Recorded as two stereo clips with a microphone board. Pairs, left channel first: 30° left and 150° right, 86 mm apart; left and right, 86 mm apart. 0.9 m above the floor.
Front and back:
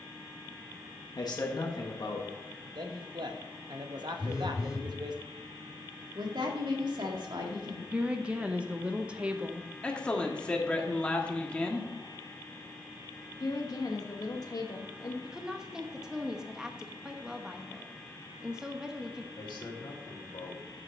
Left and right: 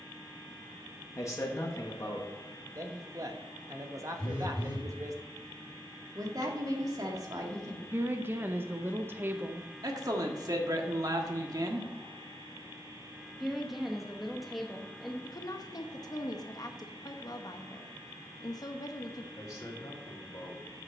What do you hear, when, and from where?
1.1 s a man speaking: 45° left, 1.4 m
2.8 s a man speaking: 135° right, 1.0 m
4.2 s a phone buzzing: 80° left, 1.9 m
6.2 s a woman speaking: 130° right, 1.8 m
7.9 s a woman speaking: 95° right, 0.8 m
9.8 s a man speaking: 50° right, 1.4 m
13.4 s a woman speaking: straight ahead, 1.3 m
15.2 s a woman speaking: 130° left, 0.8 m
19.4 s a man speaking: 55° left, 2 m